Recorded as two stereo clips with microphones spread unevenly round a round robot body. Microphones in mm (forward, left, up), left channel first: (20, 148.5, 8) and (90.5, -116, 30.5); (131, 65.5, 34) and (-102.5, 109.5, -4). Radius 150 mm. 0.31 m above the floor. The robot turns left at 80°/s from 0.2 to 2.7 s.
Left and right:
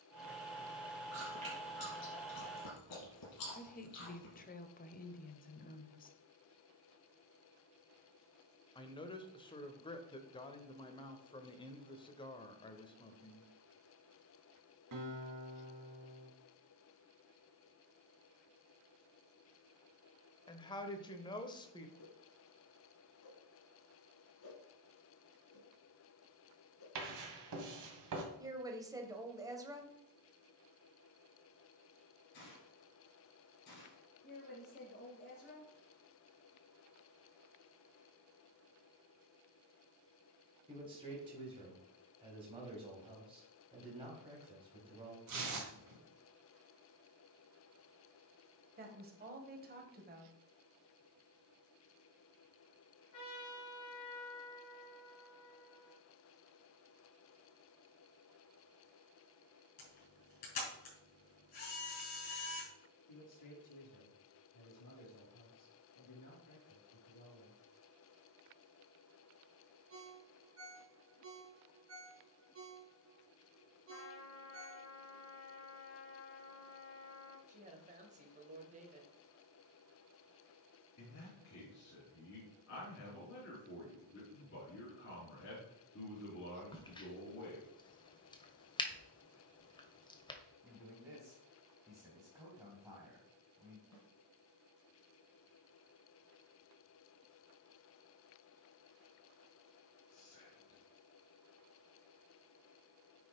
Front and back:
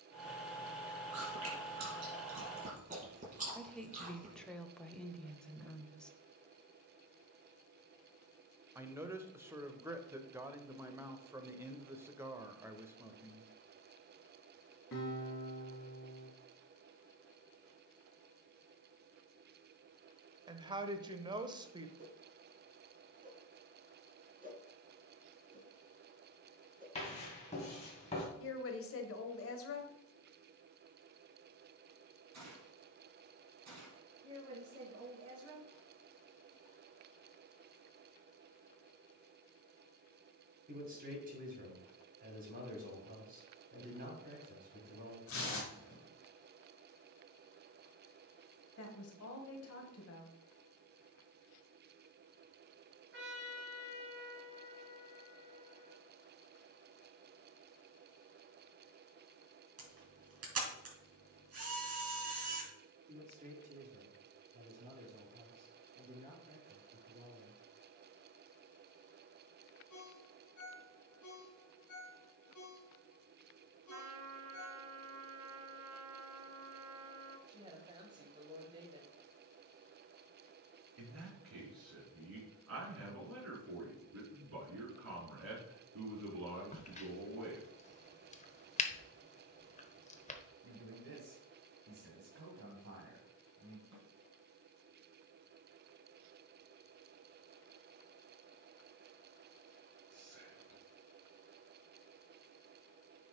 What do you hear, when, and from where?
1.1 s chewing: 120° right, 4.5 m; by 4.5 s 115° left, 4.5 m
3.5 s a woman speaking: 85° left, 1.1 m
8.8 s a man speaking: 130° left, 1.0 m
14.9 s a guitar: 65° right, 2.5 m
20.5 s a woman speaking: 150° left, 0.9 m
22.0 s a whoosh: 115° left, 1.9 m
26.9 s writing: 80° right, 1.8 m
28.4 s a woman speaking: 5° left, 1.3 m
32.3 s a gunshot: 160° left, 4.5 m
34.2 s a woman speaking: 165° left, 2.5 m
40.7 s a man speaking: 150° right, 2.5 m
45.3 s tearing paper: 55° right, 3.5 m
48.8 s a woman speaking: 20° right, 1.9 m
53.1 s a trumpet: 130° left, 4 m
59.8 s a camera shutter: 165° left, 4.5 m
63.1 s a man speaking: 115° left, 5 m
69.9 s a ringtone: 35° right, 3.5 m
73.9 s a trumpet: 155° left, 1.1 m
77.5 s a woman speaking: 135° right, 1.2 m
81.0 s a man speaking: 155° left, 4 m
86.7 s a crack: 45° left, 1.2 m
90.6 s a man speaking: 160° right, 2.5 m
93.9 s a snare drum: 145° left, 3.5 m
100.1 s whispering: 130° left, 4.5 m